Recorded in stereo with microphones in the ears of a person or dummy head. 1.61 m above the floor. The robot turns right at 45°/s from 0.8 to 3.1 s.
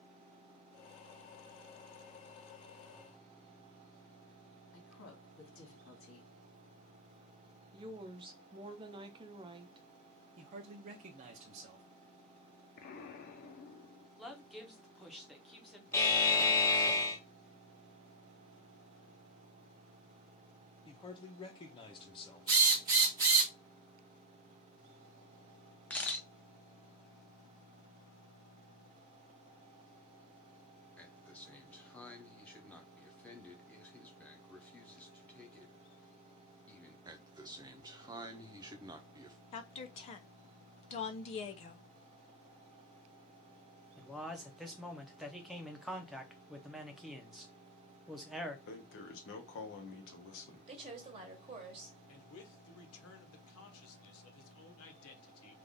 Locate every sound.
4.7 s a woman speaking: 75° left (ahead or behind), 2 m
7.7 s a woman speaking: 30° right (ahead or behind), 0.6 m
10.4 s a man speaking: 40° right (ahead or behind), 0.7 m
12.8 s an explosion: 55° left (ahead or behind), 0.7 m
14.2 s a woman speaking: centre (ahead or behind), 0.9 m
15.9 s a buzzer: 15° left (ahead or behind), 0.7 m
20.9 s a man speaking: 25° left (ahead or behind), 0.7 m
22.5 s a drill: 25° right (ahead or behind), 1.2 m
25.9 s a camera shutter: 5° left (ahead or behind), 0.5 m
31.0 s a man speaking: 5° left (ahead or behind), 0.9 m
37.0 s a man speaking: 20° right (ahead or behind), 0.7 m
39.5 s a woman speaking: 35° left (ahead or behind), 0.6 m
44.0 s a man speaking: centre (ahead or behind), 0.7 m
48.7 s a man speaking: 60° left (ahead or behind), 1.0 m
50.7 s a woman speaking: 30° right (ahead or behind), 1.1 m
52.1 s a man speaking: 80° left, 1.2 m